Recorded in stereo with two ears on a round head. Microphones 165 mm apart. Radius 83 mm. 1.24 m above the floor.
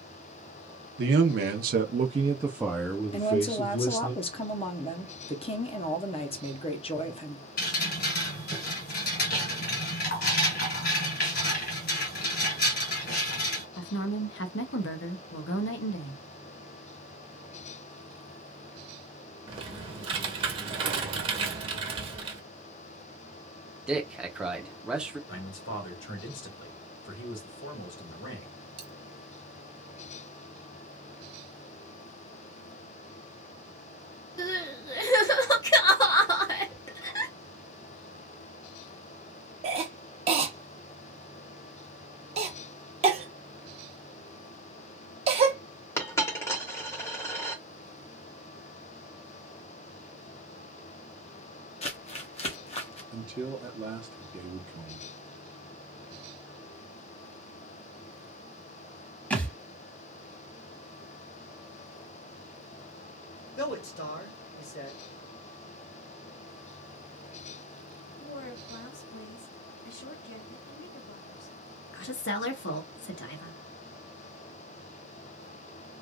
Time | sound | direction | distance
1.0 | a man speaking | 65° right (ahead or behind) | 0.8 m
3.1 | a woman speaking | 30° left (ahead or behind) | 0.8 m
7.6 | dripping | 55° left (ahead or behind) | 2 m
13.8 | a woman speaking | 70° left (ahead or behind) | 0.7 m
19.5 | typing on a keyboard | 30° right (ahead or behind) | 1.1 m
23.9 | a man speaking | 5° right (ahead or behind) | 0.6 m
25.3 | a man speaking | 75° left (ahead or behind) | 1.7 m
28.8 | a dropped coin | 30° right (ahead or behind) | 1.3 m
34.4 | crying | 20° left (ahead or behind) | 0.9 m
39.6 | a cough | 35° right (ahead or behind) | 0.9 m
46.0 | a dropped coin | 15° left (ahead or behind) | 1.0 m
51.8 | crumpling | 35° left (ahead or behind) | 0.8 m
53.1 | a man speaking | 25° right (ahead or behind) | 0.8 m
59.3 | a thud | 10° left (ahead or behind) | 1.2 m
63.6 | a man speaking | 60° left (ahead or behind) | 1.6 m
68.2 | a woman speaking | 70° left (ahead or behind) | 1.9 m
71.9 | a woman speaking | 70° left (ahead or behind) | 0.9 m